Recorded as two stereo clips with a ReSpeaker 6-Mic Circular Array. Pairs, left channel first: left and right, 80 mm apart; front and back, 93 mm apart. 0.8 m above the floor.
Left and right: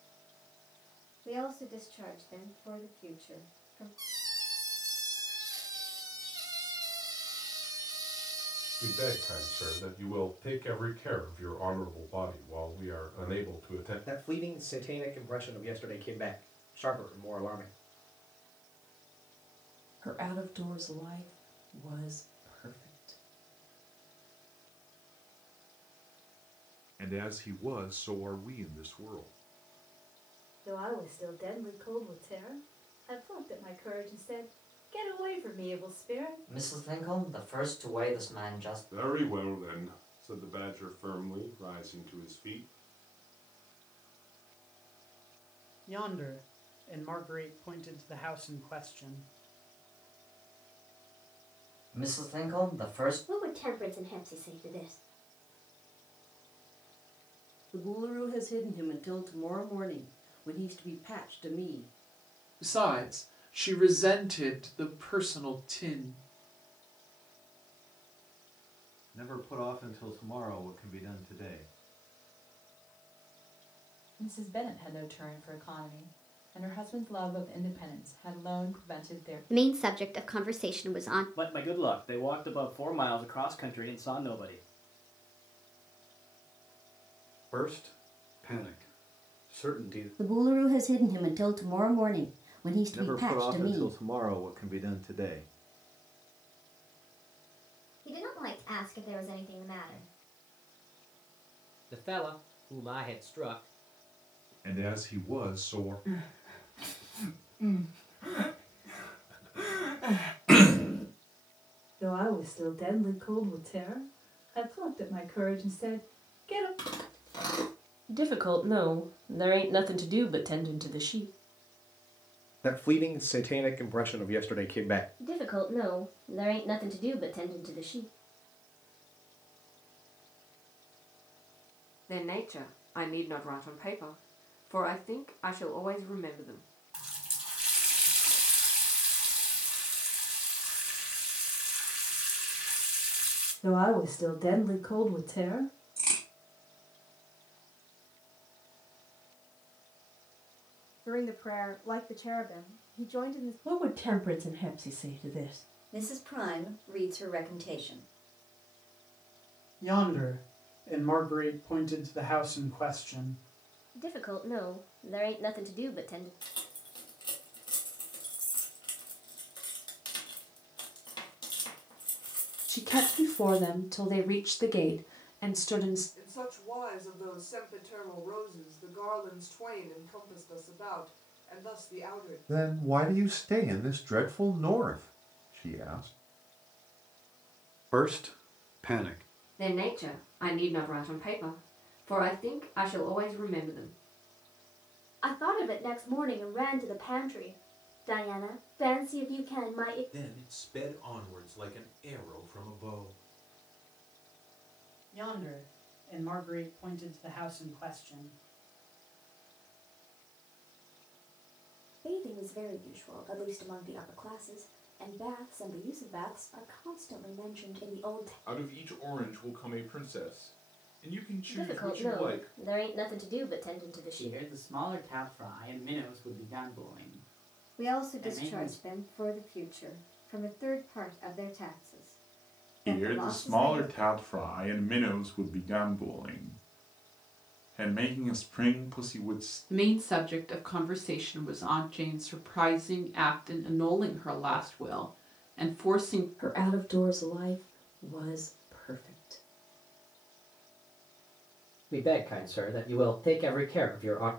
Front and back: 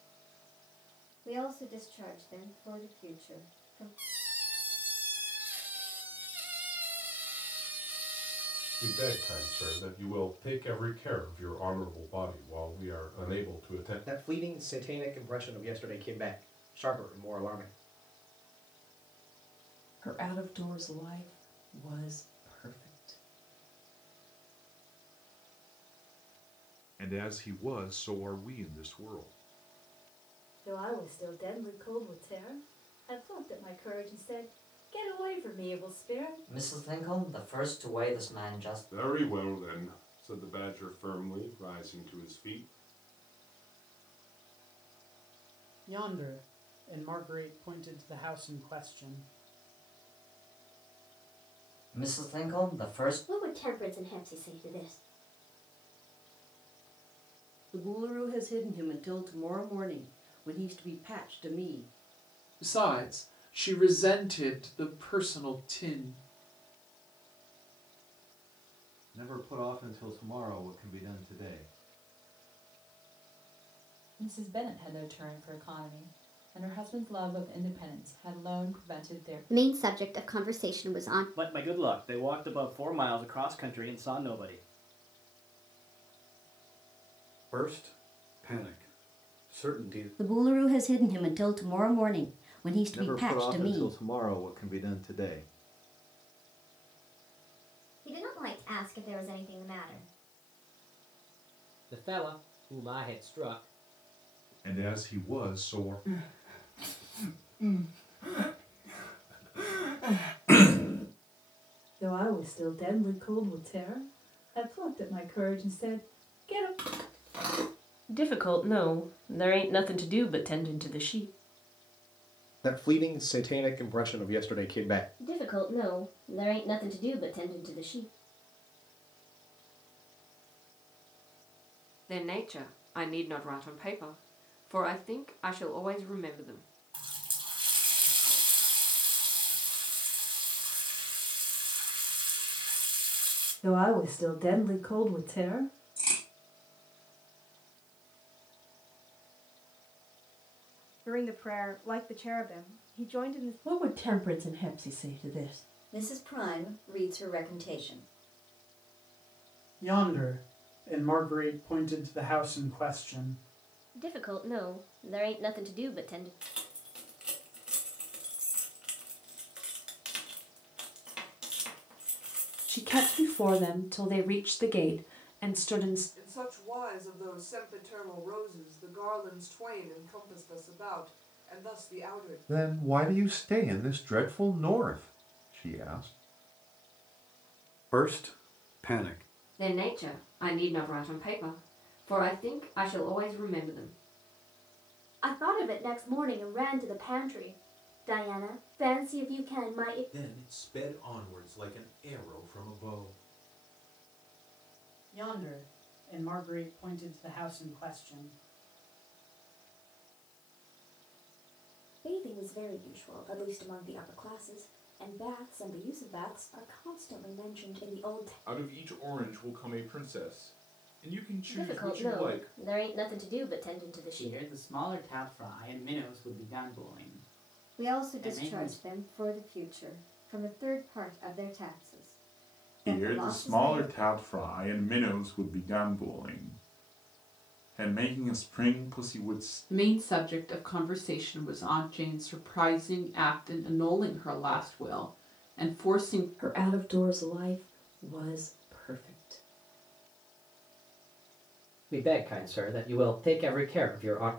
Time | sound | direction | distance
1.2 | a woman speaking | 10° left | 2 m
4.0 | a squeak | 115° right | 0.5 m
8.8 | a man speaking | 30° left | 2 m
14.1 | a man speaking | 115° left | 1.1 m
20.0 | a woman speaking | 40° right | 1.6 m
27.0 | a man speaking | 65° right | 0.6 m
30.6 | a woman speaking | 15° right | 2.5 m
36.5 | a man speaking | 10° left | 2.5 m
38.9 | a man speaking | 40° right | 1.7 m
45.9 | a man speaking | 165° left | 0.7 m
51.9 | a man speaking | 25° right | 2.5 m
53.3 | a woman speaking | 15° right | 2 m
57.7 | a woman speaking | 125° left | 1.2 m
62.6 | a woman speaking | 5° right | 1.5 m
69.1 | a man speaking | 155° left | 1.4 m
74.2 | a woman speaking | 140° left | 1.6 m
79.5 | a woman speaking | 170° right | 0.6 m
81.4 | a man speaking | 125° left | 0.8 m
87.5 | a man speaking | 140° left | 1.1 m
90.2 | a woman speaking | 95° right | 0.7 m
92.9 | a man speaking | 40° right | 0.6 m
98.0 | a woman speaking | 65° left | 1.9 m
101.9 | a man speaking | 175° right | 0.6 m
104.6 | a man speaking | 30° right | 1.7 m
106.0 | crying | 5° right | 3 m
110.5 | throat clearing | 15° left | 0.8 m
112.0 | a woman speaking | straight ahead | 3 m
116.8 | chewing | 105° left | 1.4 m
118.1 | a woman speaking | 75° right | 0.7 m
122.6 | a man speaking | 30° left | 0.6 m
125.2 | a woman speaking | straight ahead | 0.8 m
132.1 | a woman speaking | 85° left | 0.7 m
136.9 | a running tap | 170° right | 0.7 m
143.6 | a woman speaking | 70° left | 1.5 m
146.0 | a crack | 5° left | 3 m
151.1 | a woman speaking | 70° left | 0.7 m
153.7 | a woman speaking | 135° right | 0.8 m
155.9 | a woman speaking | 5° right | 2.5 m
159.8 | a man speaking | 60° left | 1.8 m
163.9 | a woman speaking | 115° left | 0.7 m
166.4 | keys jangling | 100° left | 0.8 m
172.7 | a woman speaking | 60° left | 1.0 m
176.2 | a woman speaking | 120° left | 1.7 m
182.5 | a man speaking | 120° right | 0.7 m
187.9 | a man speaking | 30° right | 0.6 m
189.6 | a woman speaking | 20° left | 1.5 m
195.2 | a woman speaking | 125° left | 1.6 m
200.1 | a man speaking | 5° left | 3 m
205.1 | a man speaking | 5° left | 3 m
212.0 | a woman speaking | 10° right | 1.5 m
218.5 | a man speaking | 135° left | 1.1 m
221.5 | a woman speaking | 45° left | 1.4 m
224.2 | a man speaking | 40° right | 2 m
227.8 | a woman speaking | 135° left | 1.3 m
232.9 | a man speaking | 20° left | 1.0 m
239.7 | a woman speaking | 10° right | 1.2 m
246.4 | a woman speaking | 110° left | 1.6 m
251.9 | a man speaking | 90° left | 1.2 m